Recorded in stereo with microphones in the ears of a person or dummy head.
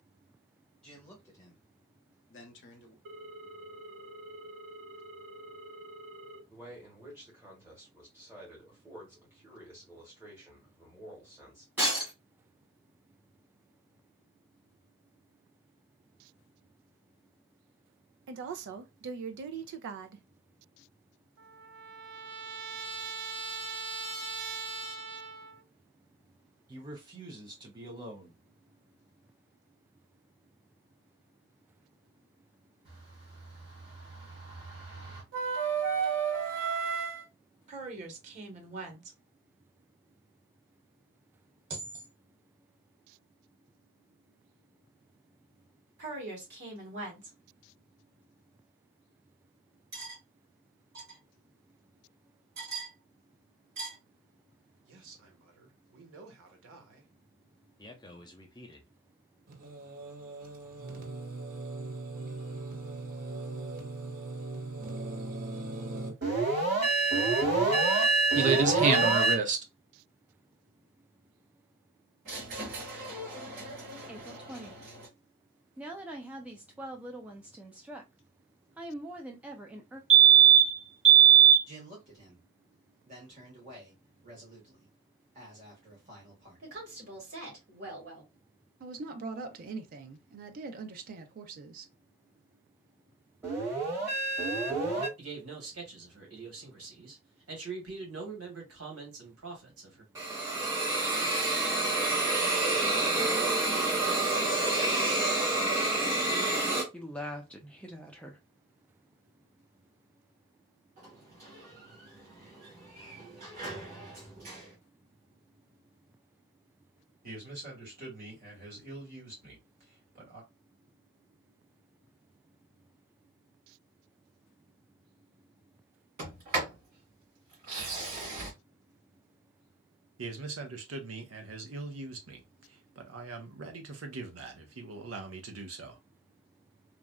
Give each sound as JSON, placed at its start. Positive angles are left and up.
{"t": 0.8, "sound": "a man speaking", "side_deg": 5, "distance_m": 1.3}
{"t": 3.0, "sound": "a ringtone", "side_deg": -70, "distance_m": 1.2}
{"t": 6.5, "sound": "a man speaking", "side_deg": -15, "distance_m": 1.7}
{"t": 11.8, "sound": "breaking glass", "side_deg": -10, "distance_m": 1.5}
{"t": 18.3, "sound": "a woman speaking", "side_deg": -60, "distance_m": 0.5}
{"t": 21.4, "sound": "a trumpet", "side_deg": -80, "distance_m": 1.3}
{"t": 26.7, "sound": "a man speaking", "side_deg": -20, "distance_m": 0.8}
{"t": 32.9, "sound": "a bird", "side_deg": -25, "distance_m": 1.2}
{"t": 35.3, "sound": "a flute", "side_deg": -75, "distance_m": 0.7}
{"t": 37.7, "sound": "a woman speaking", "side_deg": -40, "distance_m": 1.1}
{"t": 41.7, "sound": "a dropped coin", "side_deg": -30, "distance_m": 1.4}
{"t": 46.0, "sound": "a woman speaking", "side_deg": -55, "distance_m": 1.7}
{"t": 49.9, "sound": "cutlery clinking", "side_deg": -60, "distance_m": 2.0}
{"t": 54.9, "sound": "a man speaking", "side_deg": -75, "distance_m": 1.2}
{"t": 57.8, "sound": "a man speaking", "side_deg": 20, "distance_m": 0.5}
{"t": 59.5, "sound": "singing", "side_deg": -55, "distance_m": 1.2}
{"t": 66.2, "sound": "an alarm", "side_deg": -55, "distance_m": 2.0}
{"t": 68.3, "sound": "a man speaking", "side_deg": -35, "distance_m": 0.6}
{"t": 72.2, "sound": "a squeak", "side_deg": -45, "distance_m": 1.3}
{"t": 74.1, "sound": "a woman speaking", "side_deg": -5, "distance_m": 0.6}
{"t": 80.1, "sound": "a fire alarm", "side_deg": -30, "distance_m": 1.0}
{"t": 81.7, "sound": "a man speaking", "side_deg": -35, "distance_m": 1.6}
{"t": 86.6, "sound": "a woman speaking", "side_deg": -50, "distance_m": 1.9}
{"t": 88.8, "sound": "a woman speaking", "side_deg": -55, "distance_m": 0.6}
{"t": 93.4, "sound": "an alarm", "side_deg": -10, "distance_m": 1.9}
{"t": 95.2, "sound": "a man speaking", "side_deg": -70, "distance_m": 1.6}
{"t": 100.2, "sound": "a hiss", "side_deg": -15, "distance_m": 0.7}
{"t": 106.9, "sound": "a woman speaking", "side_deg": 5, "distance_m": 0.6}
{"t": 111.0, "sound": "a sliding door", "side_deg": -40, "distance_m": 1.4}
{"t": 117.2, "sound": "a man speaking", "side_deg": -45, "distance_m": 2.0}
{"t": 126.2, "sound": "a sliding door", "side_deg": -45, "distance_m": 1.8}
{"t": 130.2, "sound": "a man speaking", "side_deg": -70, "distance_m": 0.8}